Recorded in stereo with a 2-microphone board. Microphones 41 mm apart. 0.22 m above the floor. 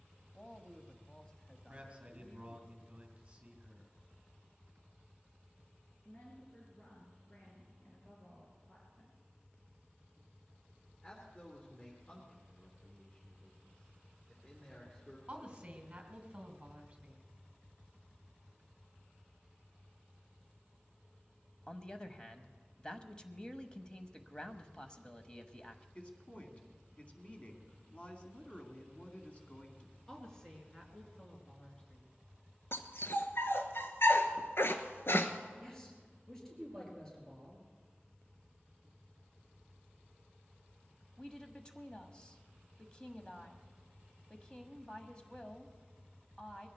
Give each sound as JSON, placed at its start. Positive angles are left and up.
{"t": 0.3, "sound": "a man speaking", "side_deg": 15, "distance_m": 1.0}
{"t": 1.7, "sound": "a man speaking", "side_deg": -25, "distance_m": 2.5}
{"t": 6.0, "sound": "a woman speaking", "side_deg": 45, "distance_m": 3.5}
{"t": 11.0, "sound": "a man speaking", "side_deg": 30, "distance_m": 3.0}
{"t": 15.3, "sound": "a woman speaking", "side_deg": -25, "distance_m": 2.0}
{"t": 21.7, "sound": "a man speaking", "side_deg": 20, "distance_m": 1.0}
{"t": 25.9, "sound": "a man speaking", "side_deg": 30, "distance_m": 2.5}
{"t": 30.1, "sound": "a woman speaking", "side_deg": 15, "distance_m": 3.0}
{"t": 32.7, "sound": "a dog barking", "side_deg": 70, "distance_m": 1.1}
{"t": 35.6, "sound": "a man speaking", "side_deg": 15, "distance_m": 5.5}
{"t": 41.2, "sound": "a woman speaking", "side_deg": 20, "distance_m": 1.4}